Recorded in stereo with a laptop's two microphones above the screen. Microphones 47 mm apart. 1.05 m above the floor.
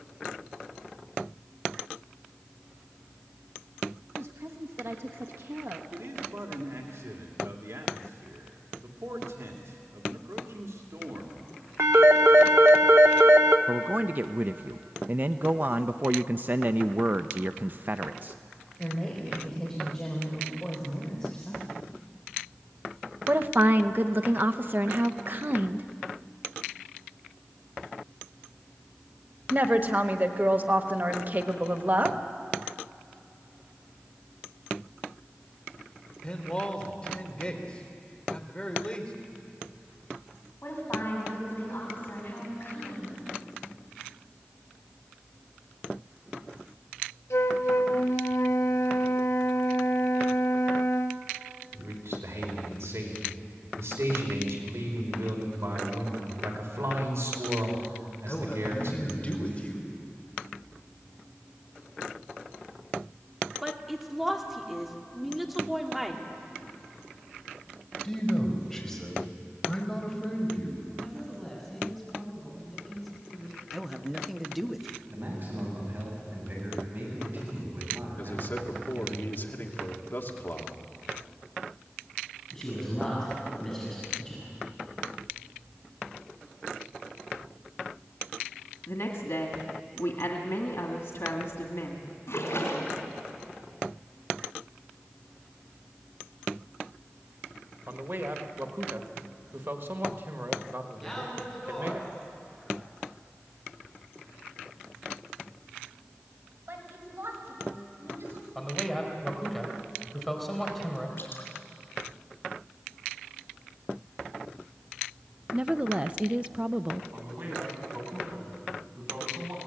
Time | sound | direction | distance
4.2 | a woman speaking | 65° right (ahead or behind) | 1.5 m
5.9 | a man speaking | 80° right | 2.5 m
11.8 | a phone ringing | 65° right (ahead or behind) | 1.1 m
13.7 | a man speaking | 40° right (ahead or behind) | 0.6 m
18.8 | a woman speaking | 15° left (ahead or behind) | 4 m
23.3 | a woman speaking | 50° right (ahead or behind) | 1.0 m
29.5 | a woman speaking | 40° right (ahead or behind) | 1.0 m
36.2 | a man speaking | 20° left (ahead or behind) | 3.5 m
40.6 | a woman speaking | 50° left (ahead or behind) | 9.5 m
47.3 | a flute | 80° left | 1.1 m
51.7 | a man speaking | 75° right (ahead or behind) | 5 m
58.3 | a man speaking | 30° left (ahead or behind) | 5 m
63.6 | a woman speaking | 5° right (ahead or behind) | 3 m
68.0 | a man speaking | 10° left (ahead or behind) | 5 m
71.0 | a woman speaking | 5° left (ahead or behind) | 9 m
73.7 | a man speaking | centre (ahead or behind) | 1.3 m
75.1 | a man speaking | 45° right (ahead or behind) | 8.5 m
78.2 | a man speaking | 50° left (ahead or behind) | 2.5 m
82.5 | a man speaking | 10° left (ahead or behind) | 7.5 m
88.9 | a woman speaking | 65° left (ahead or behind) | 1.7 m
92.3 | a splash | 75° left (ahead or behind) | 3.5 m
97.9 | a man speaking | 55° right (ahead or behind) | 1.4 m
101.0 | a man speaking | 5° left (ahead or behind) | 10 m
106.7 | a woman speaking | 60° right (ahead or behind) | 5 m
108.5 | a man speaking | 5° left (ahead or behind) | 4 m
111.2 | dripping | 60° left (ahead or behind) | 3 m
115.5 | a woman speaking | 25° right (ahead or behind) | 0.6 m
117.1 | a man speaking | 40° right (ahead or behind) | 8 m